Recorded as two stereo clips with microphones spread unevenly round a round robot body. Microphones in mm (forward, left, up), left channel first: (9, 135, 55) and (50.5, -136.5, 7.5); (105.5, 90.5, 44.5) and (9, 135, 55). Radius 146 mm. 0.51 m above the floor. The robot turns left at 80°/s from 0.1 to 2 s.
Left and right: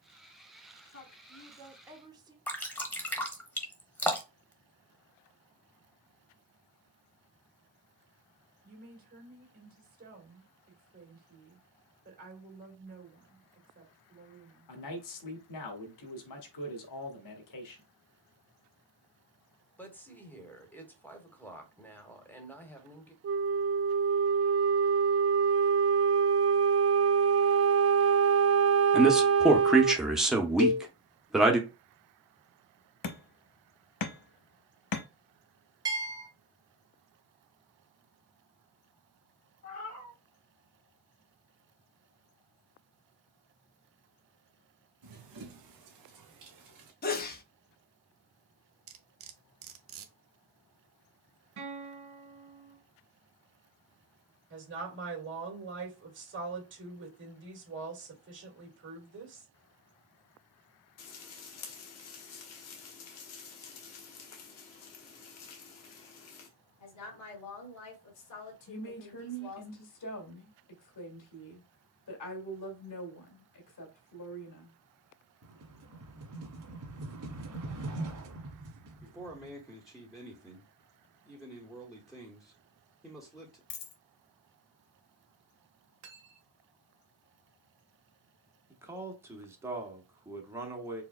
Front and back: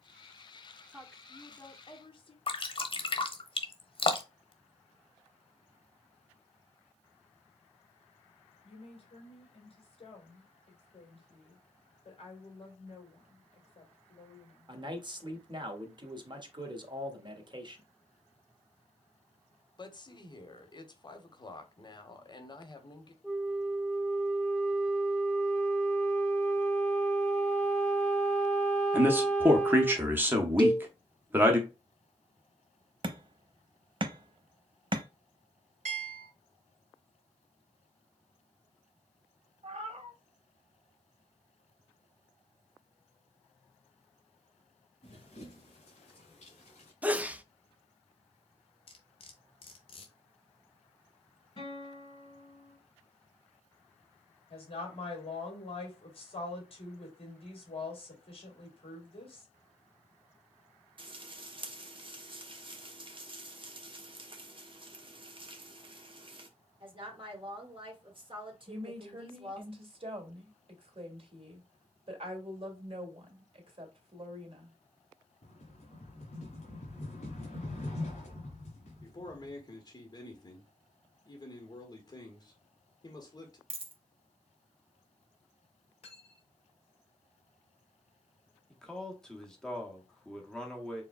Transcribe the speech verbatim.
Fuck you don't ever see. You may turn me into stone, exclaimed he, but I will love no one except Florina. A night's sleep now would do as much good as all the medication. Let's see here. It's five o'clock now, and I haven't engaged. And this poor creature is so weak that I do. Has not my long life of solitude within these walls sufficiently proved this? Has not my long life of solitude you may within turn these me walls into stone, exclaimed he, but I will love no one except Florina. Before a man can achieve anything, even in worldly things, he must live to... Called to his dog, who had run away.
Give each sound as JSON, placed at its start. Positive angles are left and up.
{"t": 0.9, "sound": "a woman speaking", "azimuth_deg": 70, "distance_m": 1.1}
{"t": 2.5, "sound": "dripping", "azimuth_deg": 15, "distance_m": 1.0}
{"t": 8.6, "sound": "a woman speaking", "azimuth_deg": -35, "distance_m": 2.5}
{"t": 14.7, "sound": "a man speaking", "azimuth_deg": 110, "distance_m": 1.4}
{"t": 19.8, "sound": "a woman speaking", "azimuth_deg": 10, "distance_m": 1.2}
{"t": 23.2, "sound": "a flute", "azimuth_deg": -105, "distance_m": 0.6}
{"t": 28.9, "sound": "a man speaking", "azimuth_deg": -145, "distance_m": 0.7}
{"t": 30.6, "sound": "a cowbell", "azimuth_deg": 110, "distance_m": 1.3}
{"t": 33.0, "sound": "hammering", "azimuth_deg": 115, "distance_m": 0.7}
{"t": 35.9, "sound": "a bell", "azimuth_deg": -160, "distance_m": 0.5}
{"t": 39.6, "sound": "a cat meowing", "azimuth_deg": 135, "distance_m": 1.4}
{"t": 45.0, "sound": "running footsteps", "azimuth_deg": -80, "distance_m": 1.7}
{"t": 47.0, "sound": "a sneeze", "azimuth_deg": 85, "distance_m": 0.7}
{"t": 48.9, "sound": "cutlery clinking", "azimuth_deg": -50, "distance_m": 0.8}
{"t": 51.6, "sound": "a guitar", "azimuth_deg": -75, "distance_m": 2.5}
{"t": 54.5, "sound": "a woman speaking", "azimuth_deg": -45, "distance_m": 2.5}
{"t": 61.0, "sound": "frying", "azimuth_deg": 125, "distance_m": 1.1}
{"t": 66.8, "sound": "a woman speaking", "azimuth_deg": 125, "distance_m": 1.8}
{"t": 68.7, "sound": "a woman speaking", "azimuth_deg": 120, "distance_m": 1.9}
{"t": 75.4, "sound": "a rattle", "azimuth_deg": -50, "distance_m": 1.4}
{"t": 79.0, "sound": "a man speaking", "azimuth_deg": 0, "distance_m": 1.2}
{"t": 83.7, "sound": "a dropped coin", "azimuth_deg": 120, "distance_m": 1.0}
{"t": 86.0, "sound": "cutlery clinking", "azimuth_deg": -60, "distance_m": 1.2}
{"t": 88.7, "sound": "a man speaking", "azimuth_deg": -80, "distance_m": 0.9}